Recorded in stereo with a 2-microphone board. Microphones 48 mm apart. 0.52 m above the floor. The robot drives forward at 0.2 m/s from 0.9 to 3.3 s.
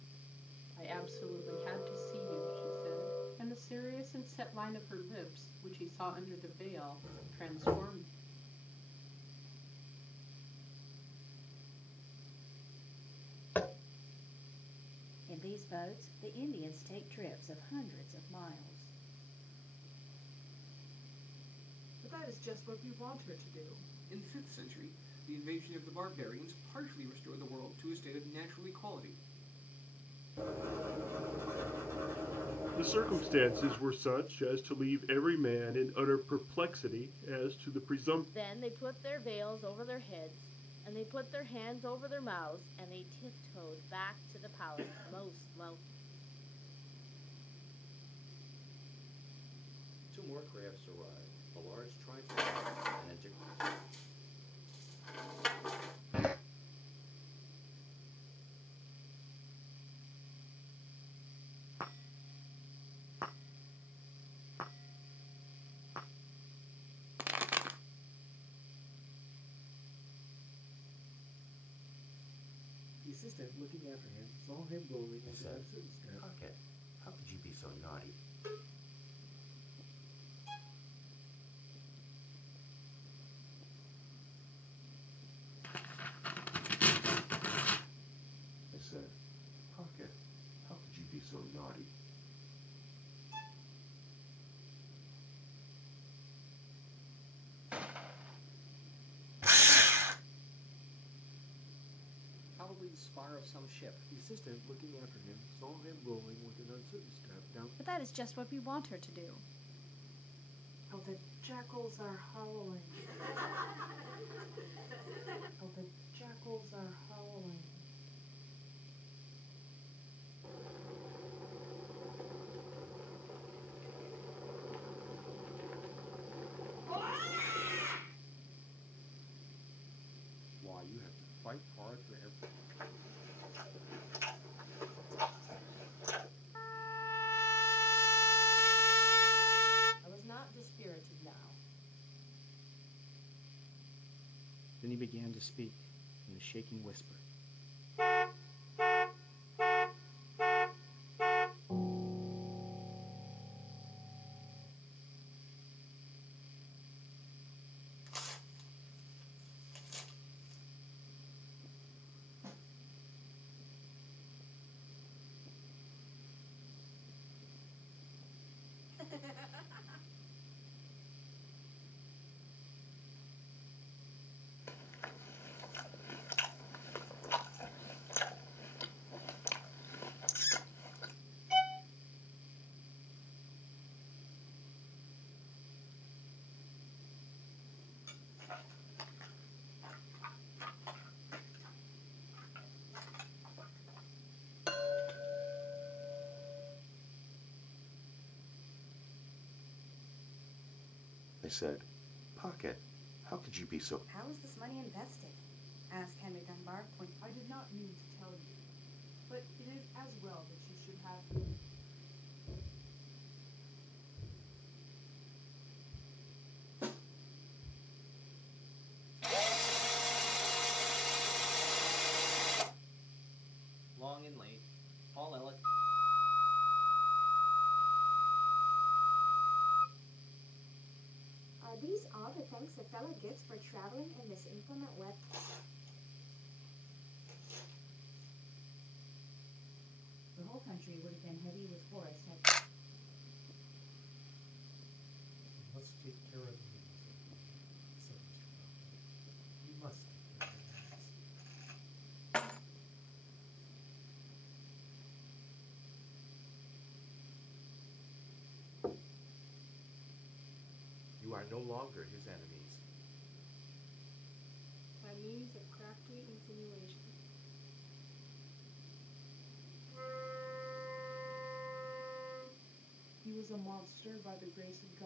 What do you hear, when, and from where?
0.8 s a woman speaking: 5° left (ahead or behind), 3 m
7.0 s a doorbell: 75° right (ahead or behind), 7 m
13.6 s tapping: 40° left (ahead or behind), 1.5 m
15.3 s a woman speaking: 50° left (ahead or behind), 1.0 m
22.0 s a woman speaking: 80° right, 6 m
24.1 s a man speaking: 55° right (ahead or behind), 4.5 m
30.4 s writing: 75° right (ahead or behind), 6.5 m
32.8 s a man speaking: 40° right (ahead or behind), 1.2 m
38.4 s a woman speaking: 25° left (ahead or behind), 0.7 m
44.8 s a cough: 70° right (ahead or behind), 5.5 m
50.1 s a man speaking: 5° right (ahead or behind), 1.8 m
52.3 s a rattle: 5° left (ahead or behind), 2.5 m
56.1 s a door slam: 25° right (ahead or behind), 2 m
61.8 s a chime: 75° right (ahead or behind), 6 m
67.2 s a pop: 45° right (ahead or behind), 0.8 m
73.0 s a man speaking: 80° right, 7 m
75.3 s a man speaking: 50° left (ahead or behind), 2 m
78.4 s a cowbell: 85° right, 5.5 m
80.5 s a violin: 5° left (ahead or behind), 0.9 m
85.6 s tearing paper: 35° left (ahead or behind), 1.1 m
88.7 s a man speaking: 20° right (ahead or behind), 3 m
93.3 s a violin: 85° right, 1.4 m
97.7 s a gunshot: 30° right (ahead or behind), 0.6 m
99.4 s a drill: 65° right (ahead or behind), 1.4 m
102.6 s a man speaking: 20° right (ahead or behind), 1.1 m
104.1 s a man speaking: 25° right (ahead or behind), 1.3 m
107.8 s a woman speaking: 20° left (ahead or behind), 0.6 m
110.9 s a woman speaking: 70° right (ahead or behind), 4.5 m
112.9 s laughter: 70° right (ahead or behind), 6.5 m
115.6 s a woman speaking: 60° right (ahead or behind), 1.7 m
120.4 s boiling: 45° right (ahead or behind), 2 m
126.9 s a scream: 80° right, 5.5 m
130.6 s a man speaking: 30° left (ahead or behind), 1.0 m
132.4 s chewing: 80° right, 7 m
136.6 s a trumpet: 75° left (ahead or behind), 0.8 m
140.0 s a woman speaking: 65° left (ahead or behind), 1.8 m
144.8 s a man speaking: 30° left (ahead or behind), 0.7 m
148.0 s an alarm: 10° left (ahead or behind), 1.4 m
151.7 s a piano: 85° right, 5.5 m
158.1 s tearing paper: centre (ahead or behind), 1.8 m
162.4 s a snare drum: 75° right (ahead or behind), 2.5 m
168.9 s laughter: 75° right (ahead or behind), 8 m
174.7 s chewing: 65° left (ahead or behind), 1.2 m
181.5 s a violin: 20° right (ahead or behind), 0.8 m
188.1 s footsteps: 75° right (ahead or behind), 6 m
194.7 s a chime: 15° right (ahead or behind), 3 m
201.4 s a man speaking: 15° right (ahead or behind), 1.3 m
204.1 s a woman speaking: 70° right (ahead or behind), 2.5 m
207.2 s a woman speaking: 70° right (ahead or behind), 4.5 m
211.3 s breathing: 55° left (ahead or behind), 1.8 m
216.8 s a snare drum: 50° right (ahead or behind), 2 m
219.2 s a drill: centre (ahead or behind), 3.5 m
224.0 s a man speaking: 45° right (ahead or behind), 3 m
225.6 s a flute: 30° left (ahead or behind), 0.8 m
231.6 s a woman speaking: 80° right, 4.5 m
235.2 s tearing paper: 65° right (ahead or behind), 5.5 m
240.4 s a woman speaking: 75° right (ahead or behind), 7 m
242.4 s a camera shutter: 15° left (ahead or behind), 0.9 m
245.6 s a man speaking: 75° right (ahead or behind), 5 m
250.4 s a camera shutter: 80° right, 6 m
252.3 s keys jangling: 25° left (ahead or behind), 0.6 m
258.8 s knocking: 45° right (ahead or behind), 1.1 m
261.2 s a man speaking: 40° right (ahead or behind), 1.6 m
265.0 s a woman speaking: 15° right (ahead or behind), 3.5 m
269.9 s a flute: 80° right, 4.5 m
273.2 s a woman speaking: 80° right, 7.5 m